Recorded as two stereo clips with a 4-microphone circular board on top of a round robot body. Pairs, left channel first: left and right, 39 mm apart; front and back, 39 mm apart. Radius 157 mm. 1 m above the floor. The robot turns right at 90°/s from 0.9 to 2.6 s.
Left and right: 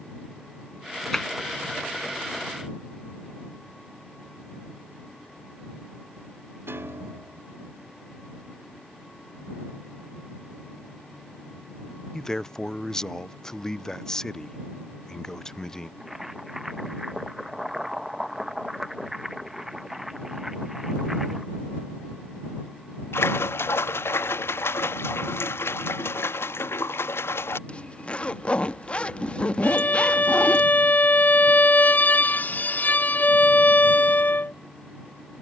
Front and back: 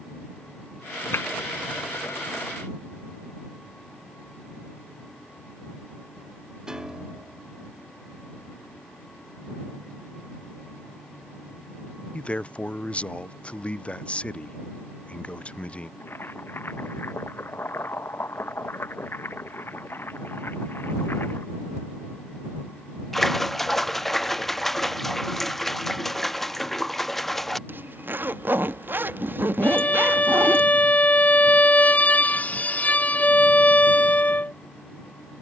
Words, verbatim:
He therefore resolved to leave that city and go to Medina.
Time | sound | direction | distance
1.1 | tapping | 5° left | ?
6.7 | a piano | 105° right | ?
12.1 | a man speaking | 25° left | ?
16.0 | boiling | 10° right | ?
23.1 | a splash | 85° left | ?
27.7 | a zipper | 150° left | ?
29.6 | a violin | 45° left | ?